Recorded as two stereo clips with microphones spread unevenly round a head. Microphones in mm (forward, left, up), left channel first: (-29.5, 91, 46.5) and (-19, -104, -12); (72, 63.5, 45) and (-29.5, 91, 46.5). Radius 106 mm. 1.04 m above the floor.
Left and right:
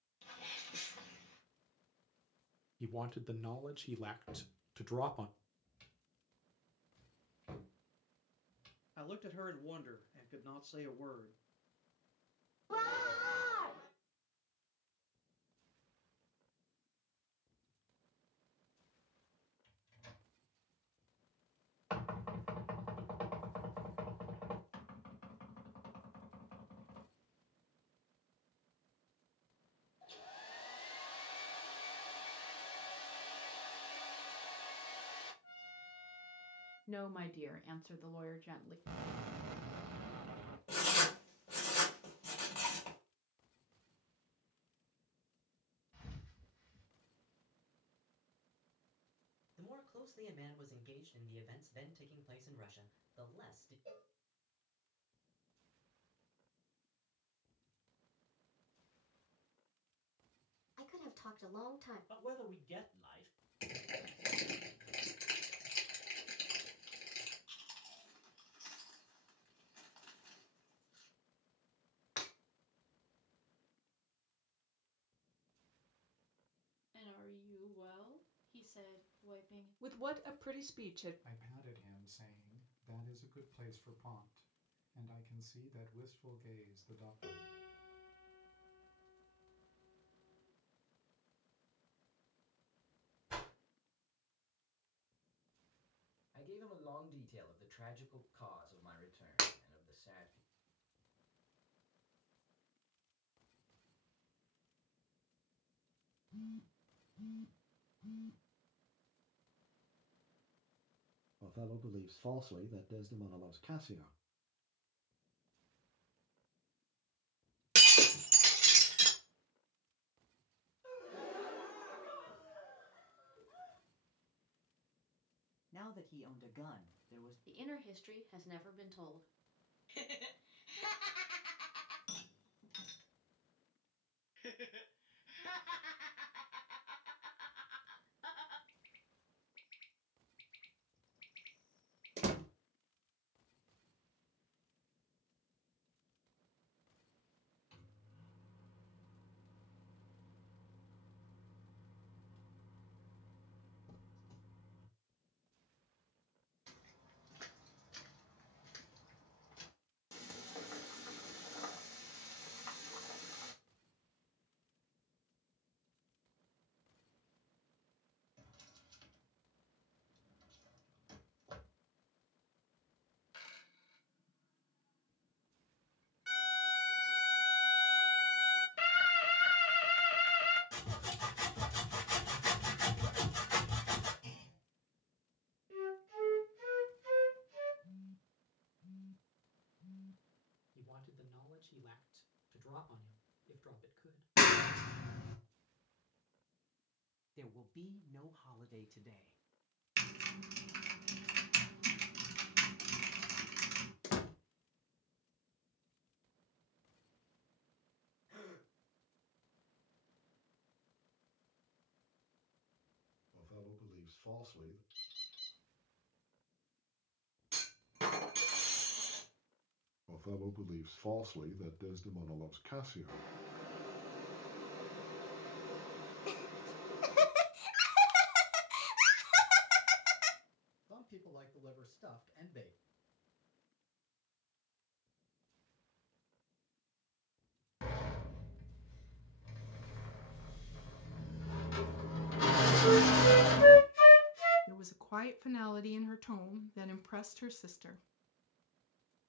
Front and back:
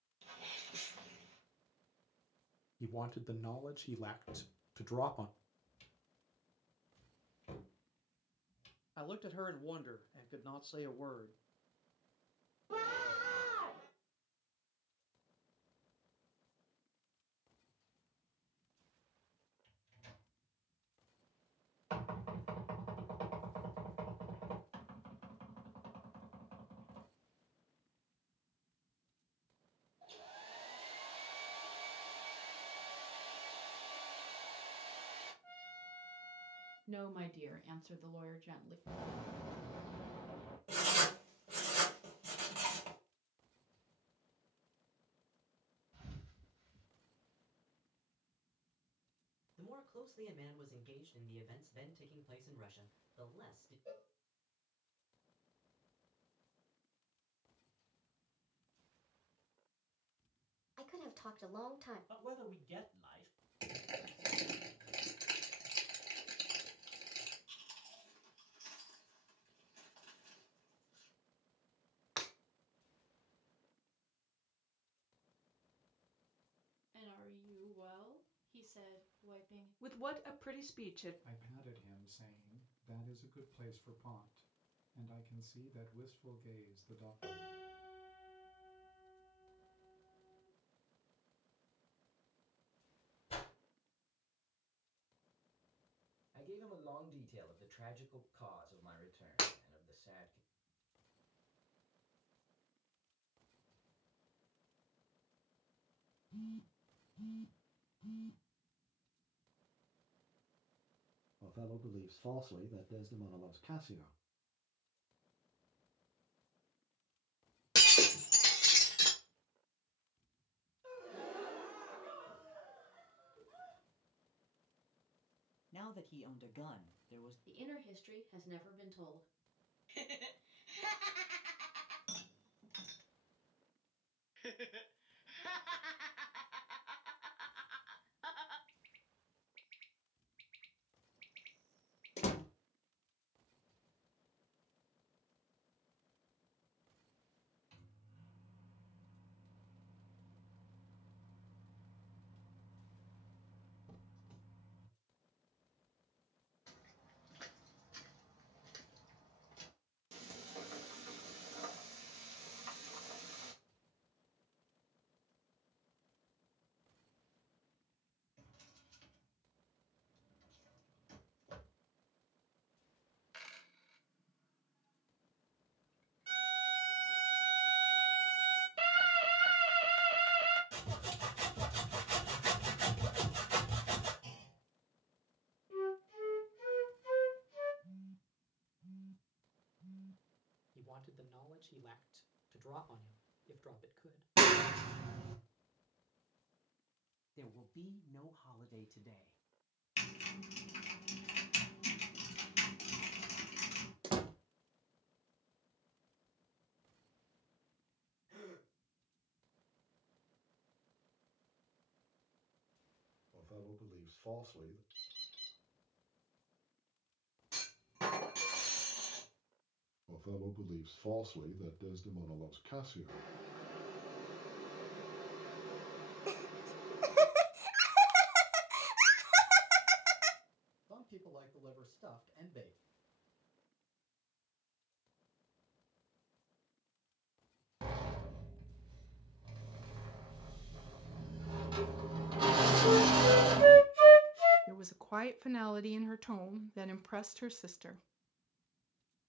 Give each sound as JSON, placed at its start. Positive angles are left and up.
{"t": 0.2, "sound": "a sneeze", "azimuth_deg": 150, "distance_m": 1.5}
{"t": 2.8, "sound": "a man speaking", "azimuth_deg": -35, "distance_m": 0.6}
{"t": 4.3, "sound": "a cupboard door", "azimuth_deg": 0, "distance_m": 0.9}
{"t": 9.0, "sound": "a man speaking", "azimuth_deg": 30, "distance_m": 0.6}
{"t": 12.7, "sound": "a scream", "azimuth_deg": 165, "distance_m": 1.3}
{"t": 19.6, "sound": "a microwave", "azimuth_deg": 165, "distance_m": 1.7}
{"t": 21.9, "sound": "knocking", "azimuth_deg": -170, "distance_m": 1.5}
{"t": 24.7, "sound": "knocking", "azimuth_deg": 145, "distance_m": 1.8}
{"t": 30.0, "sound": "a hair dryer", "azimuth_deg": 165, "distance_m": 0.8}
{"t": 35.4, "sound": "a trumpet", "azimuth_deg": 60, "distance_m": 1.0}
{"t": 36.9, "sound": "a woman speaking", "azimuth_deg": 180, "distance_m": 0.9}
{"t": 38.9, "sound": "an explosion", "azimuth_deg": -90, "distance_m": 0.6}
{"t": 40.7, "sound": "writing", "azimuth_deg": 150, "distance_m": 1.7}
{"t": 45.9, "sound": "a thud", "azimuth_deg": 160, "distance_m": 1.4}
{"t": 49.6, "sound": "a man speaking", "azimuth_deg": -155, "distance_m": 1.5}
{"t": 53.9, "sound": "a cowbell", "azimuth_deg": -130, "distance_m": 1.1}
{"t": 60.8, "sound": "a woman speaking", "azimuth_deg": 85, "distance_m": 1.4}
{"t": 62.1, "sound": "a man speaking", "azimuth_deg": 150, "distance_m": 1.8}
{"t": 63.6, "sound": "crushing", "azimuth_deg": 115, "distance_m": 1.6}
{"t": 67.5, "sound": "chewing", "azimuth_deg": 175, "distance_m": 1.7}
{"t": 72.2, "sound": "breaking glass", "azimuth_deg": 70, "distance_m": 1.1}
{"t": 76.9, "sound": "a woman speaking", "azimuth_deg": 160, "distance_m": 1.6}
{"t": 79.8, "sound": "a woman speaking", "azimuth_deg": -85, "distance_m": 0.6}
{"t": 81.2, "sound": "a man speaking", "azimuth_deg": -150, "distance_m": 1.6}
{"t": 87.2, "sound": "a piano", "azimuth_deg": 60, "distance_m": 1.2}
{"t": 93.3, "sound": "a whoosh", "azimuth_deg": -10, "distance_m": 1.0}
{"t": 96.3, "sound": "a man speaking", "azimuth_deg": 160, "distance_m": 2.0}
{"t": 99.4, "sound": "breaking glass", "azimuth_deg": -30, "distance_m": 0.7}
{"t": 106.3, "sound": "a phone buzzing", "azimuth_deg": 15, "distance_m": 0.7}
{"t": 111.4, "sound": "a man speaking", "azimuth_deg": -135, "distance_m": 0.5}
{"t": 117.8, "sound": "breaking glass", "azimuth_deg": -30, "distance_m": 0.8}
{"t": 120.8, "sound": "a gasp", "azimuth_deg": 105, "distance_m": 0.6}
{"t": 125.7, "sound": "a man speaking", "azimuth_deg": 15, "distance_m": 0.5}
{"t": 127.5, "sound": "a woman speaking", "azimuth_deg": -170, "distance_m": 1.3}
{"t": 129.9, "sound": "laughter", "azimuth_deg": 160, "distance_m": 1.1}
{"t": 132.1, "sound": "a rattle", "azimuth_deg": 100, "distance_m": 1.1}
{"t": 134.4, "sound": "laughter", "azimuth_deg": 70, "distance_m": 0.7}
{"t": 138.7, "sound": "a bird", "azimuth_deg": 170, "distance_m": 0.6}
{"t": 142.2, "sound": "a door slam", "azimuth_deg": -35, "distance_m": 0.6}
{"t": 147.7, "sound": "a microwave", "azimuth_deg": 155, "distance_m": 1.4}
{"t": 153.9, "sound": "a squeak", "azimuth_deg": 95, "distance_m": 0.5}
{"t": 156.7, "sound": "footsteps", "azimuth_deg": -35, "distance_m": 1.0}
{"t": 160.1, "sound": "frying", "azimuth_deg": 170, "distance_m": 1.2}
{"t": 168.4, "sound": "a drawer", "azimuth_deg": -160, "distance_m": 0.9}
{"t": 173.3, "sound": "a dropped coin", "azimuth_deg": 70, "distance_m": 0.5}
{"t": 176.3, "sound": "a violin", "azimuth_deg": -165, "distance_m": 0.7}
{"t": 178.8, "sound": "a scream", "azimuth_deg": 130, "distance_m": 1.2}
{"t": 180.7, "sound": "sawing", "azimuth_deg": 175, "distance_m": 1.6}
{"t": 184.2, "sound": "a clunk", "azimuth_deg": 125, "distance_m": 1.6}
{"t": 185.7, "sound": "a flute", "azimuth_deg": -25, "distance_m": 0.9}
{"t": 187.8, "sound": "a phone buzzing", "azimuth_deg": 100, "distance_m": 0.9}
{"t": 190.8, "sound": "a man speaking", "azimuth_deg": 70, "distance_m": 1.1}
{"t": 194.4, "sound": "a clap", "azimuth_deg": 135, "distance_m": 0.8}
{"t": 197.4, "sound": "a woman speaking", "azimuth_deg": -30, "distance_m": 0.6}
{"t": 200.0, "sound": "typing on a keyboard", "azimuth_deg": -35, "distance_m": 0.5}
{"t": 204.0, "sound": "a door slam", "azimuth_deg": 120, "distance_m": 0.6}
{"t": 208.3, "sound": "a gasp", "azimuth_deg": 165, "distance_m": 1.8}
{"t": 213.3, "sound": "a man speaking", "azimuth_deg": 95, "distance_m": 1.5}
{"t": 214.9, "sound": "a bird", "azimuth_deg": 95, "distance_m": 1.4}
{"t": 217.5, "sound": "a clunk", "azimuth_deg": -130, "distance_m": 1.4}
{"t": 220.1, "sound": "a man speaking", "azimuth_deg": -155, "distance_m": 0.8}
{"t": 223.1, "sound": "boiling", "azimuth_deg": 180, "distance_m": 0.9}
{"t": 226.3, "sound": "laughter", "azimuth_deg": 100, "distance_m": 0.6}
{"t": 230.9, "sound": "a man speaking", "azimuth_deg": 135, "distance_m": 1.6}
{"t": 237.8, "sound": "a sliding door", "azimuth_deg": 125, "distance_m": 1.0}
{"t": 242.8, "sound": "a flute", "azimuth_deg": 145, "distance_m": 1.7}
{"t": 244.7, "sound": "a woman speaking", "azimuth_deg": 80, "distance_m": 0.6}